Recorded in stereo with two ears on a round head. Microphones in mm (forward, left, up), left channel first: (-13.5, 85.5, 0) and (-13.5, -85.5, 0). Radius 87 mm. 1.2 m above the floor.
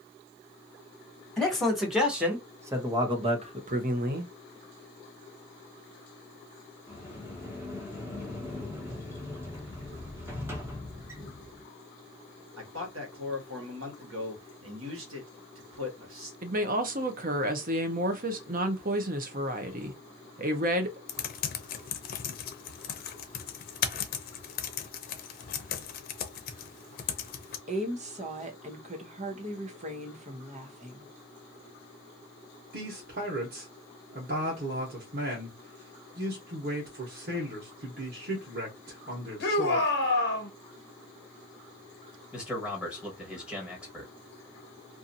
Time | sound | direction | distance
1.4 | a man speaking | 5° left (ahead or behind) | 1.4 m
6.9 | a sliding door | 15° right (ahead or behind) | 1.1 m
12.6 | a man speaking | 85° right | 1.4 m
16.4 | a woman speaking | 45° right (ahead or behind) | 0.6 m
21.1 | typing on a keyboard | 50° left (ahead or behind) | 0.5 m
27.7 | a woman speaking | 40° right (ahead or behind) | 0.8 m
32.7 | a man speaking | 45° right (ahead or behind) | 1.0 m
39.4 | a shout | 60° left (ahead or behind) | 1.0 m
42.3 | a man speaking | 5° right (ahead or behind) | 1.5 m